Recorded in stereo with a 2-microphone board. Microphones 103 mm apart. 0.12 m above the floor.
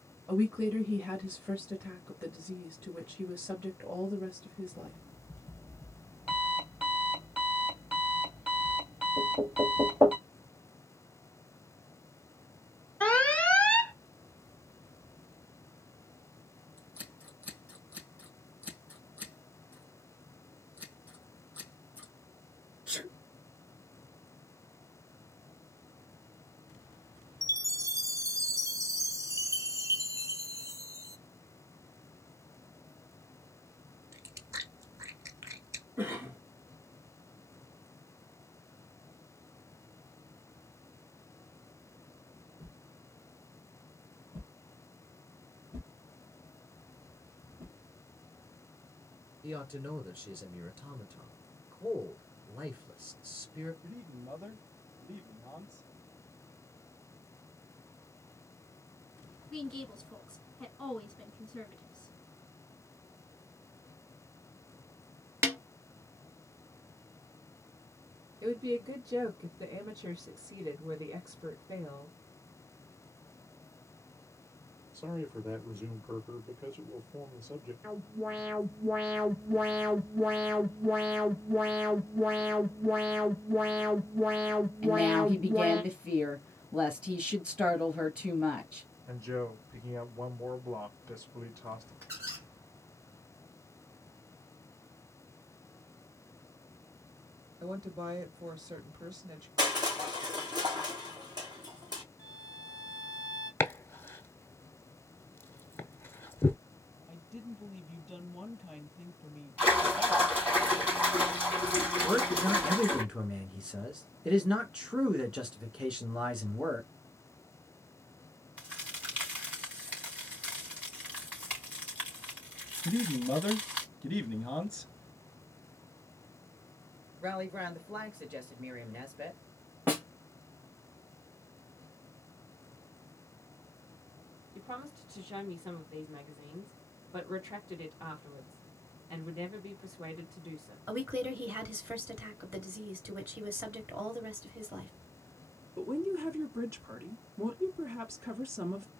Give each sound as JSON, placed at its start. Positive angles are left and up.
{"t": 0.3, "sound": "a woman speaking", "side_deg": -15, "distance_m": 2.0}
{"t": 4.7, "sound": "an alarm clock", "side_deg": -15, "distance_m": 2.5}
{"t": 9.2, "sound": "knocking", "side_deg": -35, "distance_m": 1.4}
{"t": 13.0, "sound": "an alarm", "side_deg": 15, "distance_m": 0.7}
{"t": 16.8, "sound": "scissors", "side_deg": -15, "distance_m": 2.5}
{"t": 22.9, "sound": "a sneeze", "side_deg": -10, "distance_m": 2.5}
{"t": 27.4, "sound": "a chime", "side_deg": -30, "distance_m": 0.5}
{"t": 34.1, "sound": "chewing", "side_deg": -30, "distance_m": 0.8}
{"t": 36.0, "sound": "a cough", "side_deg": -20, "distance_m": 1.3}
{"t": 42.6, "sound": "a whoosh", "side_deg": -20, "distance_m": 2.0}
{"t": 49.4, "sound": "a man speaking", "side_deg": -20, "distance_m": 1.8}
{"t": 53.8, "sound": "a man speaking", "side_deg": -35, "distance_m": 3.0}
{"t": 59.5, "sound": "a woman speaking", "side_deg": 5, "distance_m": 1.6}
{"t": 65.4, "sound": "a snare drum", "side_deg": -25, "distance_m": 1.5}
{"t": 68.4, "sound": "a woman speaking", "side_deg": -35, "distance_m": 2.5}
{"t": 74.9, "sound": "a man speaking", "side_deg": -25, "distance_m": 2.5}
{"t": 77.8, "sound": "an alarm", "side_deg": -20, "distance_m": 2.0}
{"t": 84.8, "sound": "a woman speaking", "side_deg": -10, "distance_m": 2.0}
{"t": 89.0, "sound": "a man speaking", "side_deg": -30, "distance_m": 3.0}
{"t": 92.0, "sound": "a squeak", "side_deg": -25, "distance_m": 2.5}
{"t": 97.6, "sound": "a woman speaking", "side_deg": -40, "distance_m": 1.5}
{"t": 99.6, "sound": "crushing", "side_deg": -40, "distance_m": 1.4}
{"t": 102.2, "sound": "a violin", "side_deg": -20, "distance_m": 3.0}
{"t": 103.6, "sound": "chopping", "side_deg": 20, "distance_m": 0.7}
{"t": 107.1, "sound": "a woman speaking", "side_deg": -5, "distance_m": 3.5}
{"t": 109.6, "sound": "a splash", "side_deg": -15, "distance_m": 3.5}
{"t": 112.0, "sound": "a man speaking", "side_deg": -10, "distance_m": 1.3}
{"t": 118.6, "sound": "a crack", "side_deg": -15, "distance_m": 3.0}
{"t": 122.8, "sound": "a man speaking", "side_deg": 5, "distance_m": 1.3}
{"t": 127.2, "sound": "a woman speaking", "side_deg": -15, "distance_m": 1.8}
{"t": 129.9, "sound": "a snare drum", "side_deg": -15, "distance_m": 2.0}
{"t": 134.6, "sound": "a woman speaking", "side_deg": -35, "distance_m": 2.0}
{"t": 140.9, "sound": "a woman speaking", "side_deg": -25, "distance_m": 1.7}
{"t": 145.8, "sound": "a woman speaking", "side_deg": -25, "distance_m": 1.1}